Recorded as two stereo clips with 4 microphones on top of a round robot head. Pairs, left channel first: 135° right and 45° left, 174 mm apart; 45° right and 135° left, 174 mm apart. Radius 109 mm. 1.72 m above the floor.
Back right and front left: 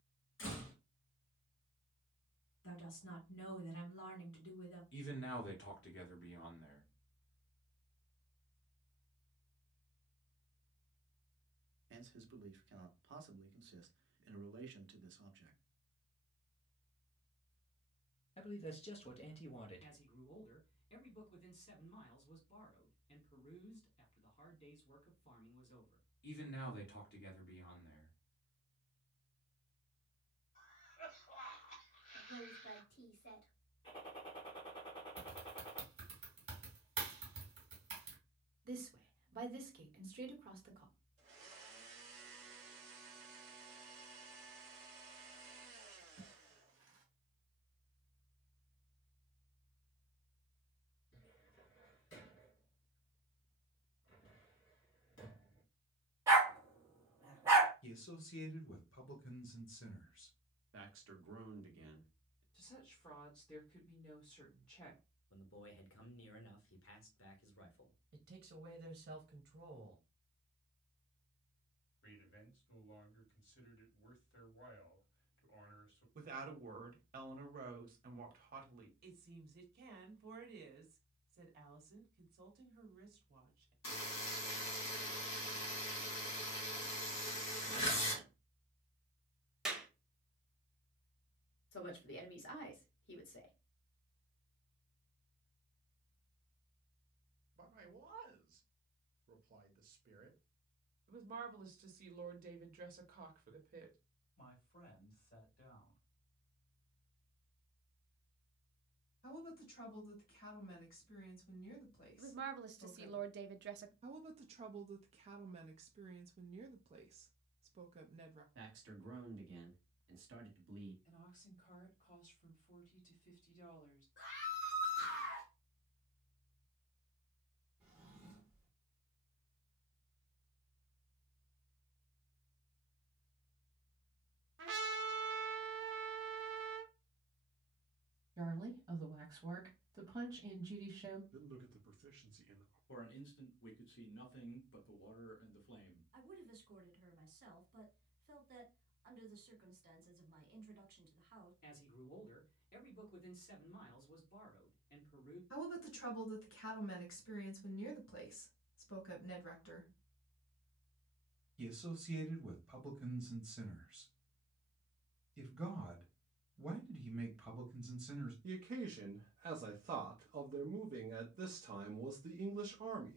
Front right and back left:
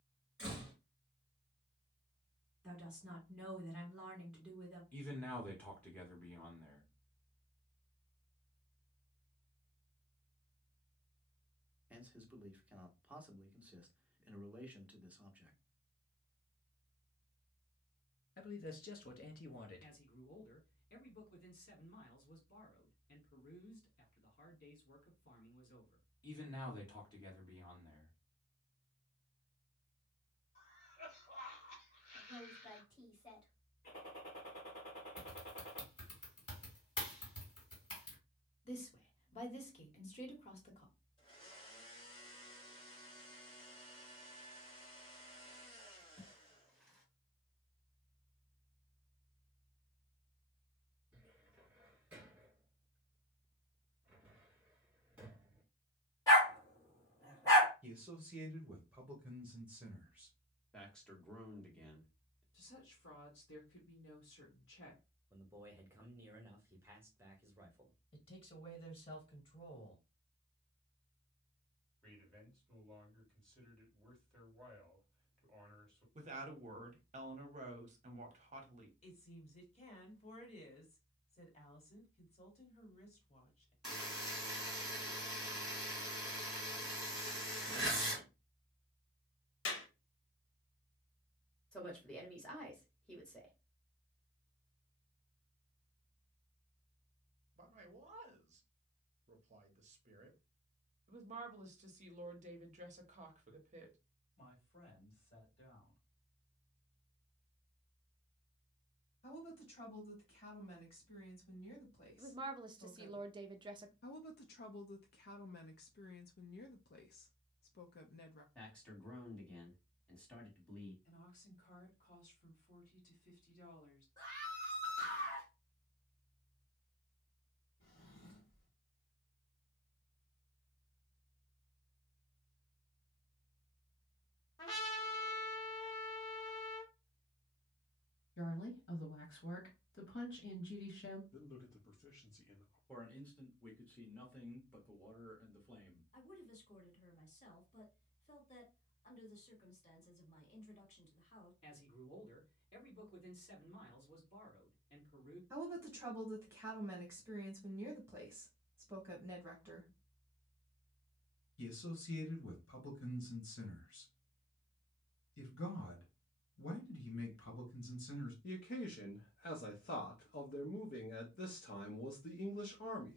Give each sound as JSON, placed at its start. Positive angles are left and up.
{"t": 0.4, "sound": "a door slam", "azimuth_deg": -140, "distance_m": 2.0}
{"t": 2.6, "sound": "a woman speaking", "azimuth_deg": -140, "distance_m": 1.8}
{"t": 4.9, "sound": "a man speaking", "azimuth_deg": -125, "distance_m": 0.9}
{"t": 11.9, "sound": "a man speaking", "azimuth_deg": 55, "distance_m": 0.8}
{"t": 18.4, "sound": "a man speaking", "azimuth_deg": -80, "distance_m": 0.6}
{"t": 19.8, "sound": "a man speaking", "azimuth_deg": -85, "distance_m": 1.6}
{"t": 26.2, "sound": "a man speaking", "azimuth_deg": -110, "distance_m": 1.4}
{"t": 30.6, "sound": "a cough", "azimuth_deg": -90, "distance_m": 1.8}
{"t": 32.1, "sound": "a woman speaking", "azimuth_deg": -110, "distance_m": 1.9}
{"t": 33.8, "sound": "a gunshot", "azimuth_deg": -80, "distance_m": 1.3}
{"t": 35.2, "sound": "typing on a keyboard", "azimuth_deg": 10, "distance_m": 1.9}
{"t": 38.6, "sound": "a woman speaking", "azimuth_deg": 10, "distance_m": 1.1}
{"t": 41.2, "sound": "a blender", "azimuth_deg": 10, "distance_m": 1.0}
{"t": 46.0, "sound": "a splash", "azimuth_deg": 45, "distance_m": 1.2}
{"t": 51.1, "sound": "a cupboard door", "azimuth_deg": -140, "distance_m": 1.6}
{"t": 56.3, "sound": "a dog barking", "azimuth_deg": -5, "distance_m": 1.1}
{"t": 57.8, "sound": "a man speaking", "azimuth_deg": -140, "distance_m": 0.9}
{"t": 60.7, "sound": "a man speaking", "azimuth_deg": 45, "distance_m": 0.9}
{"t": 62.5, "sound": "a woman speaking", "azimuth_deg": -70, "distance_m": 1.1}
{"t": 65.3, "sound": "a man speaking", "azimuth_deg": -145, "distance_m": 0.8}
{"t": 68.1, "sound": "a man speaking", "azimuth_deg": 15, "distance_m": 1.4}
{"t": 72.0, "sound": "a man speaking", "azimuth_deg": -130, "distance_m": 1.8}
{"t": 76.2, "sound": "a woman speaking", "azimuth_deg": 85, "distance_m": 0.9}
{"t": 79.0, "sound": "a woman speaking", "azimuth_deg": 10, "distance_m": 1.3}
{"t": 83.8, "sound": "a buzzer", "azimuth_deg": -135, "distance_m": 2.0}
{"t": 89.7, "sound": "a clap", "azimuth_deg": -45, "distance_m": 1.0}
{"t": 91.7, "sound": "a woman speaking", "azimuth_deg": -125, "distance_m": 1.2}
{"t": 97.6, "sound": "a man speaking", "azimuth_deg": 85, "distance_m": 0.8}
{"t": 101.1, "sound": "a woman speaking", "azimuth_deg": 85, "distance_m": 0.8}
{"t": 104.4, "sound": "a man speaking", "azimuth_deg": -100, "distance_m": 2.0}
{"t": 109.2, "sound": "a woman speaking", "azimuth_deg": -100, "distance_m": 2.0}
{"t": 112.2, "sound": "a woman speaking", "azimuth_deg": 75, "distance_m": 0.5}
{"t": 114.0, "sound": "a woman speaking", "azimuth_deg": -10, "distance_m": 0.5}
{"t": 118.5, "sound": "a man speaking", "azimuth_deg": 40, "distance_m": 1.3}
{"t": 121.0, "sound": "a woman speaking", "azimuth_deg": -90, "distance_m": 1.6}
{"t": 124.2, "sound": "a scream", "azimuth_deg": -115, "distance_m": 1.1}
{"t": 127.8, "sound": "a drawer", "azimuth_deg": -40, "distance_m": 1.1}
{"t": 134.6, "sound": "a trumpet", "azimuth_deg": 25, "distance_m": 1.0}
{"t": 138.4, "sound": "a woman speaking", "azimuth_deg": -20, "distance_m": 1.1}
{"t": 141.3, "sound": "a man speaking", "azimuth_deg": 30, "distance_m": 0.6}
{"t": 142.9, "sound": "a man speaking", "azimuth_deg": -125, "distance_m": 1.0}
{"t": 146.1, "sound": "a woman speaking", "azimuth_deg": 10, "distance_m": 1.4}
{"t": 151.6, "sound": "a man speaking", "azimuth_deg": -100, "distance_m": 1.6}
{"t": 155.5, "sound": "a woman speaking", "azimuth_deg": -145, "distance_m": 1.1}
{"t": 161.6, "sound": "a man speaking", "azimuth_deg": -40, "distance_m": 1.1}
{"t": 168.4, "sound": "a man speaking", "azimuth_deg": -5, "distance_m": 0.6}